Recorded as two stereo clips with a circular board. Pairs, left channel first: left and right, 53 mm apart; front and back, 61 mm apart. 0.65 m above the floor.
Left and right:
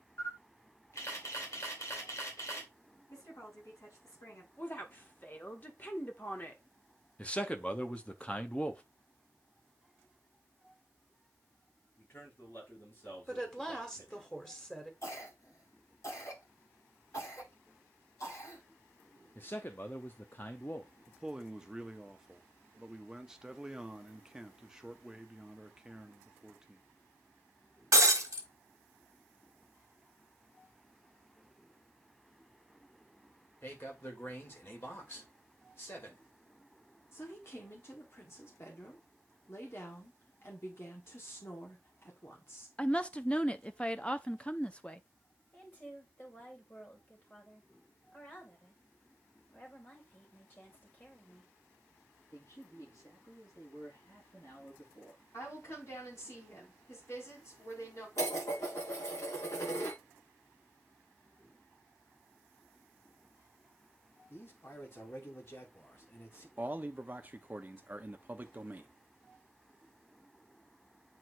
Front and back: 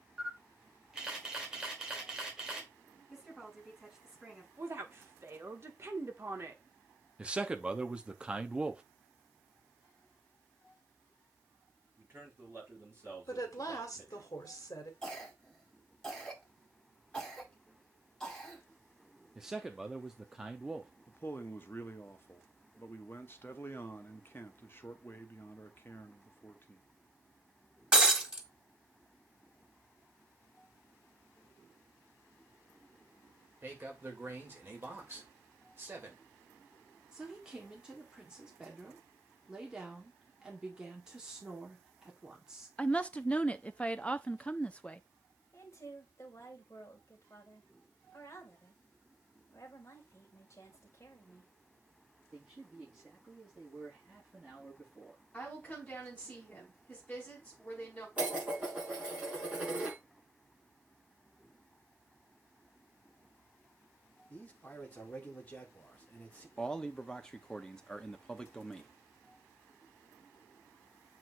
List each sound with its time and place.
0.2 s a camera shutter: 100° left, 2 m
3.1 s a woman speaking: 100° left, 6 m
4.6 s a woman speaking: 140° left, 1.4 m
7.2 s a man speaking: 130° left, 0.8 m
12.0 s a man speaking: 135° left, 6 m
13.3 s a woman speaking: 15° left, 2 m
15.0 s a cough: 80° left, 4 m
19.4 s a man speaking: 105° left, 0.7 m
21.1 s a man speaking: 20° right, 1.0 m
27.9 s breaking glass: 100° right, 1.3 m
33.6 s a man speaking: 130° left, 2.5 m
37.1 s a woman speaking: 105° left, 1.9 m
42.8 s a woman speaking: 50° left, 0.5 m
45.5 s a woman speaking: 35° left, 3 m
52.3 s a man speaking: 110° left, 5.5 m
55.3 s a woman speaking: 75° left, 3 m
58.2 s dishes clattering: 110° left, 5 m
64.3 s a man speaking: 60° left, 2.0 m
66.6 s a man speaking: 75° right, 0.7 m